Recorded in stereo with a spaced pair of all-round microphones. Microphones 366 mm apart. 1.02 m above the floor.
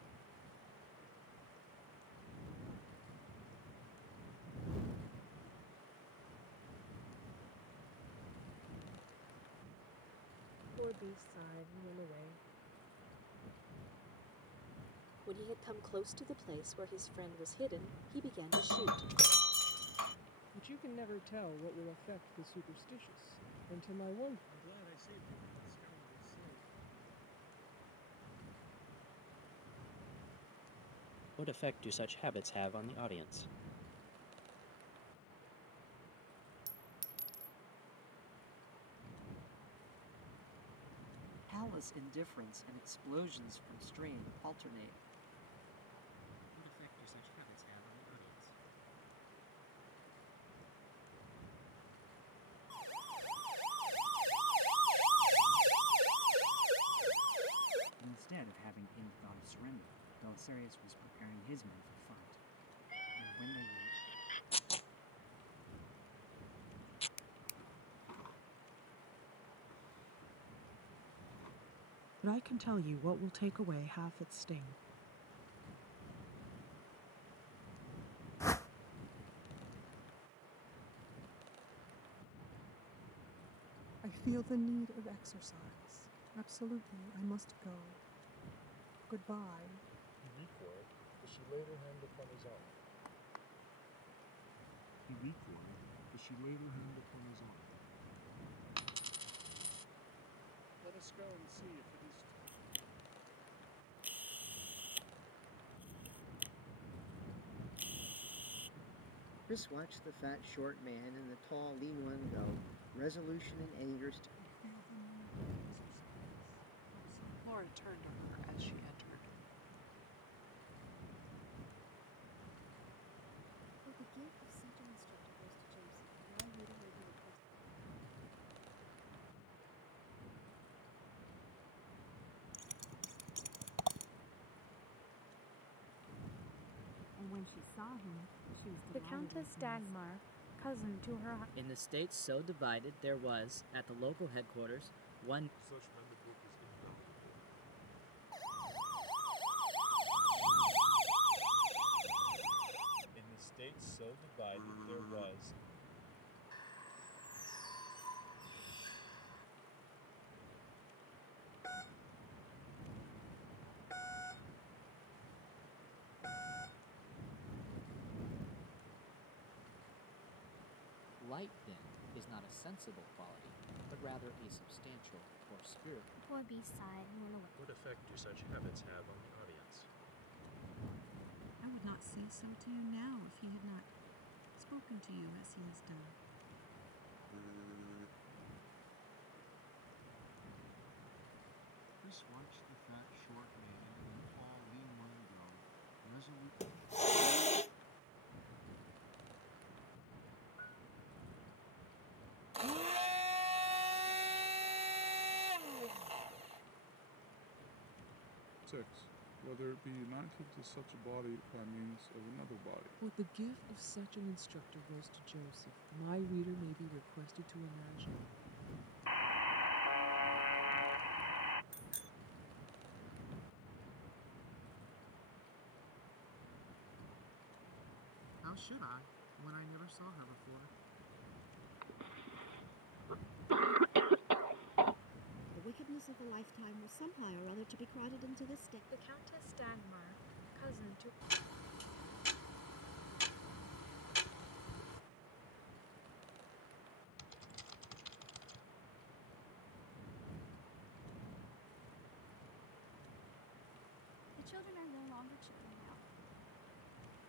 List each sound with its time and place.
10.6 s a woman speaking: 30° right (ahead or behind)
15.3 s a woman speaking: 10° right (ahead or behind)
18.5 s breaking glass: 60° left (ahead or behind)
20.5 s a woman speaking: 25° left (ahead or behind)
24.5 s a man speaking: 25° left (ahead or behind)
31.4 s a man speaking: 20° left (ahead or behind)
36.7 s a clink: 45° right (ahead or behind)
41.5 s a man speaking: 65° right (ahead or behind)
46.6 s a man speaking: 60° left (ahead or behind)
52.7 s a siren: 80° right; by 57.9 s 30° right (ahead or behind)
58.0 s a man speaking: 65° left (ahead or behind)
62.9 s a scream: 20° left (ahead or behind)
64.5 s tearing paper: 15° left (ahead or behind)
67.2 s a drawer: 65° left (ahead or behind)
72.2 s a woman speaking: 45° right (ahead or behind)
78.4 s a whoosh: 10° left (ahead or behind)
84.0 s a woman speaking: 10° right (ahead or behind)
90.2 s a man speaking: 15° left (ahead or behind)
93.0 s a crack: 65° left (ahead or behind)
95.1 s a man speaking: 70° left (ahead or behind)
98.8 s a dropped coin: 15° right (ahead or behind)
100.8 s a man speaking: 25° right (ahead or behind)
102.5 s a camera shutter: 5° right (ahead or behind)
109.5 s a man speaking: 35° left (ahead or behind)
114.4 s a woman speaking: 85° left
117.5 s a woman speaking: 80° left
123.8 s a woman speaking: 35° right (ahead or behind)
126.4 s hammering: 35° right (ahead or behind)
132.5 s scissors: 60° right (ahead or behind)
137.2 s a woman speaking: 5° left (ahead or behind)
138.9 s a woman speaking: 5° left (ahead or behind)
141.6 s a man speaking: 40° right (ahead or behind)
145.6 s a man speaking: 50° left (ahead or behind)
148.3 s a siren: 10° left (ahead or behind); by 153.1 s 20° left (ahead or behind)
153.2 s a man speaking: 20° left (ahead or behind)
154.5 s typing on a keyboard: 60° left (ahead or behind)
156.5 s a bird: 10° left (ahead or behind)
161.6 s a doorbell: 10° left (ahead or behind)
171.2 s a man speaking: 15° left (ahead or behind)
176.2 s a woman speaking: 65° left (ahead or behind)
177.6 s a man speaking: 40° right (ahead or behind)
181.6 s a woman speaking: 90° right
187.3 s typing on a keyboard: 45° right (ahead or behind)
192.0 s a man speaking: 55° left (ahead or behind)
196.6 s a hiss: 20° left (ahead or behind)
200.6 s a piano: 65° left (ahead or behind)
202.5 s a blender: 15° right (ahead or behind)
208.7 s a man speaking: 30° right (ahead or behind)
213.0 s a woman speaking: 40° right (ahead or behind)
219.1 s a buzzer: 65° left (ahead or behind)
221.7 s a bicycle bell: 35° right (ahead or behind)
228.4 s a man speaking: 60° right (ahead or behind)
231.8 s a cough: 55° right (ahead or behind)
235.6 s a woman speaking: 20° left (ahead or behind)
238.9 s a woman speaking: 40° left (ahead or behind)
241.2 s ticking: 65° left (ahead or behind)
247.2 s typing on a keyboard: 65° left (ahead or behind)
254.4 s a woman speaking: 75° left (ahead or behind)